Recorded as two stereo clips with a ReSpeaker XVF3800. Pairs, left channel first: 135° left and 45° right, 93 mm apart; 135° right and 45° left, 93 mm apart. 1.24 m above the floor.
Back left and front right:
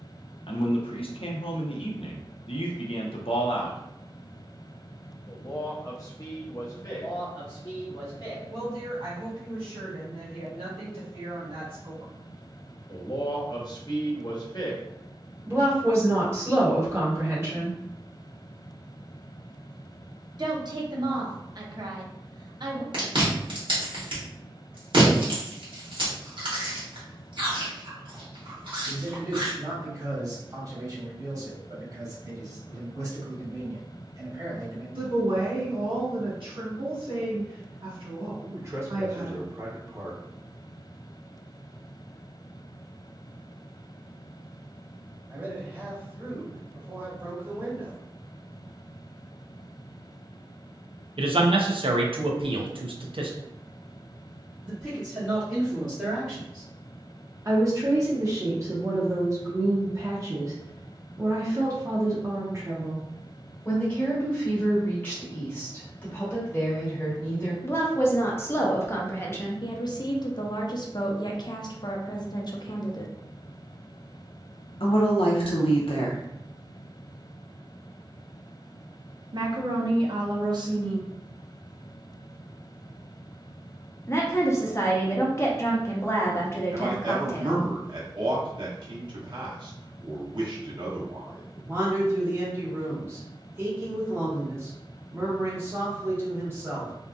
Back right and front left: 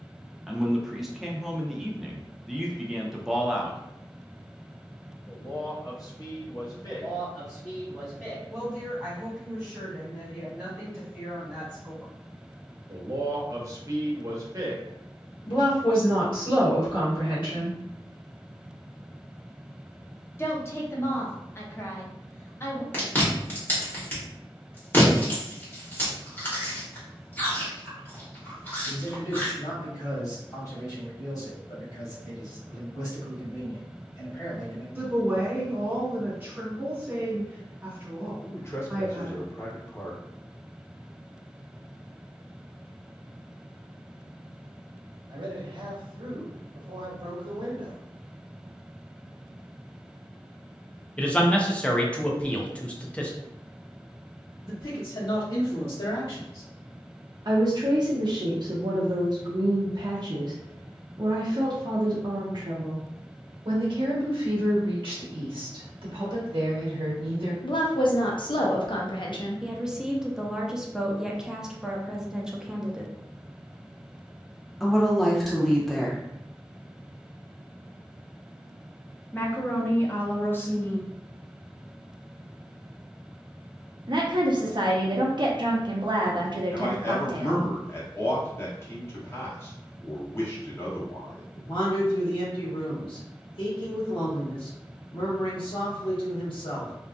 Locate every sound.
0.5 s a man speaking: 130° left, 0.6 m
5.3 s a man speaking: straight behind, 0.6 m
6.8 s a man speaking: 165° left, 0.8 m
8.5 s a woman speaking: 25° right, 1.1 m
12.9 s a man speaking: 95° left, 0.8 m
15.4 s a woman speaking: 110° right, 1.4 m
20.4 s a woman speaking: 75° right, 0.7 m
22.9 s chewing: 70° right, 1.2 m
28.9 s a man speaking: 95° right, 1.5 m
35.0 s a woman speaking: 25° right, 1.3 m
38.4 s a man speaking: 90° right, 0.8 m
45.3 s a man speaking: 20° left, 0.9 m
51.2 s a man speaking: 60° right, 0.5 m
54.6 s a man speaking: 120° right, 1.0 m
57.5 s a woman speaking: 5° left, 0.6 m
63.6 s a woman speaking: 65° left, 1.0 m
67.6 s a woman speaking: 165° right, 0.6 m
69.6 s a woman speaking: 125° left, 0.5 m
74.8 s a woman speaking: 135° left, 0.6 m
79.3 s a woman speaking: 75° right, 0.6 m
84.1 s a woman speaking: 75° left, 0.7 m
86.7 s a man speaking: 75° right, 1.0 m
91.5 s a man speaking: 110° right, 1.3 m